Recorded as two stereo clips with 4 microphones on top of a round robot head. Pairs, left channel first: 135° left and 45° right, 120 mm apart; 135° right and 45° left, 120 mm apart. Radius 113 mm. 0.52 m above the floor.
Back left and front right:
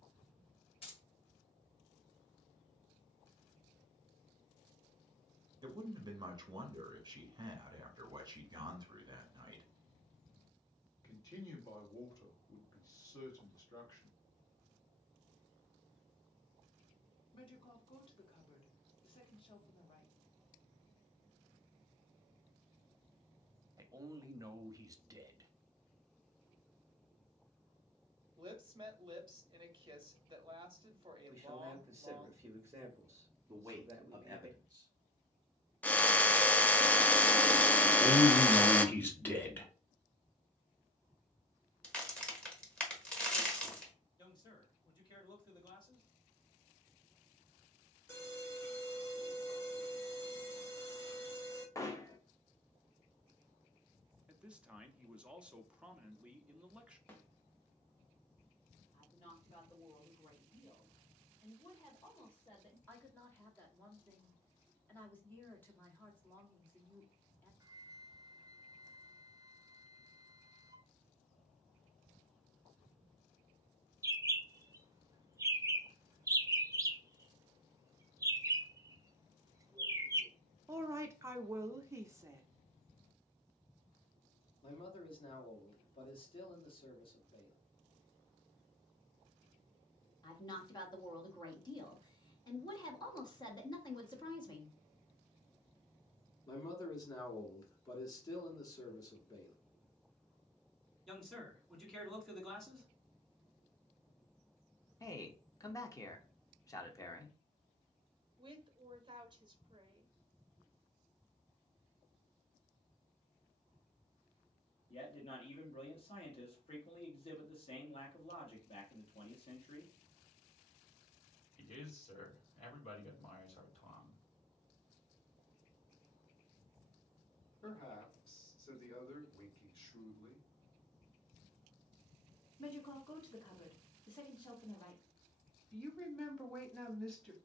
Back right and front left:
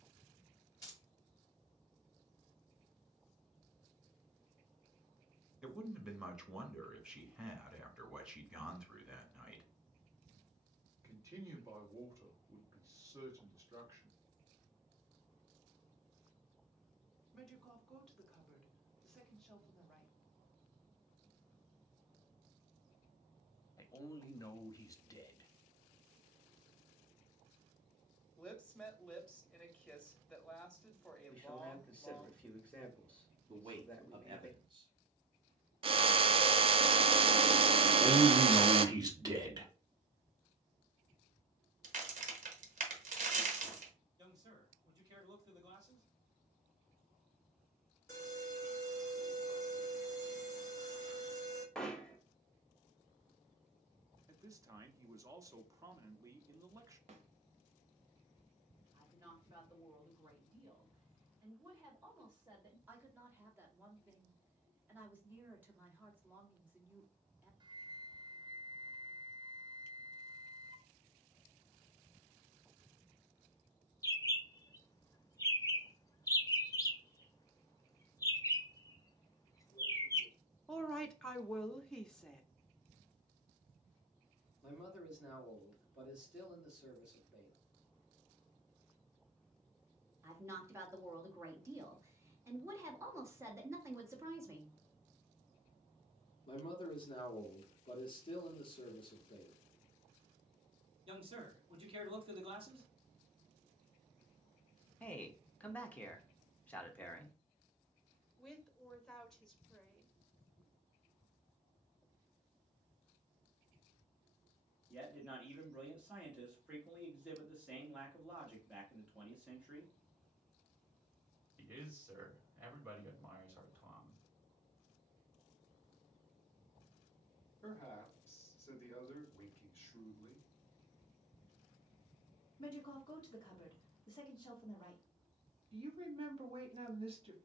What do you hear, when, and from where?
0.8 s keys jangling: 170° left, 1.4 m
5.6 s a man speaking: 30° right, 1.2 m
11.0 s a man speaking: 95° left, 1.5 m
17.3 s a woman speaking: 140° left, 1.4 m
23.8 s a man speaking: 90° right, 0.8 m
28.4 s a woman speaking: 45° right, 1.2 m
31.3 s a man speaking: 65° right, 0.9 m
33.5 s a man speaking: 15° left, 1.0 m
35.8 s a drill: 60° left, 0.5 m
37.9 s a man speaking: 70° left, 1.1 m
41.8 s a crack: 50° left, 1.1 m
44.2 s a man speaking: 95° left, 1.9 m
48.1 s an alarm: straight behind, 2 m
51.8 s hammering: 150° left, 0.9 m
54.3 s a man speaking: 25° left, 0.7 m
57.1 s a snare drum: 60° left, 0.9 m
58.9 s a woman speaking: 100° left, 1.9 m
62.9 s a woman speaking: 90° left, 1.2 m
67.6 s a flute: 5° left, 0.5 m
74.0 s a bird: 90° right, 0.6 m
80.7 s a woman speaking: 55° right, 0.6 m
84.6 s a man speaking: 125° left, 1.5 m
90.2 s a woman speaking: 100° left, 1.3 m
96.5 s a man speaking: 170° right, 1.3 m
101.1 s a man speaking: 45° left, 1.8 m
105.0 s a man speaking: 160° left, 0.9 m
108.4 s a woman speaking: 45° right, 0.9 m
114.9 s a man speaking: 125° left, 1.4 m
121.6 s a man speaking: 120° left, 1.9 m
127.6 s a man speaking: 160° left, 1.5 m
132.6 s a woman speaking: 175° right, 1.5 m
135.7 s a woman speaking: 50° left, 1.6 m